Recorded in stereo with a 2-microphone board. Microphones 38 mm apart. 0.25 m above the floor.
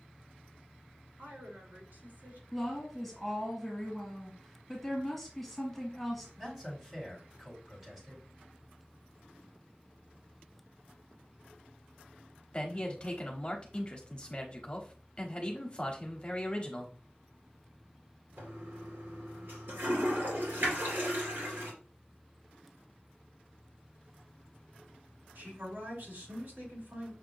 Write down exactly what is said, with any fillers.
I remembered, she said, love is all very well, but there must be something else. That's unfair, Colt protested. Then he had taken a marked interest in Smerdyakov and had even thought him very original. She arrives as soon as they can find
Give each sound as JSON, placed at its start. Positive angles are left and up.
{"t": 1.2, "sound": "a woman speaking", "side_deg": -70, "distance_m": 3.5}
{"t": 2.5, "sound": "a woman speaking", "side_deg": 0, "distance_m": 1.3}
{"t": 6.4, "sound": "a man speaking", "side_deg": -15, "distance_m": 2.0}
{"t": 12.5, "sound": "a man speaking", "side_deg": 25, "distance_m": 1.0}
{"t": 18.4, "sound": "a toilet flushing", "side_deg": -75, "distance_m": 2.0}
{"t": 25.4, "sound": "a man speaking", "side_deg": -65, "distance_m": 3.0}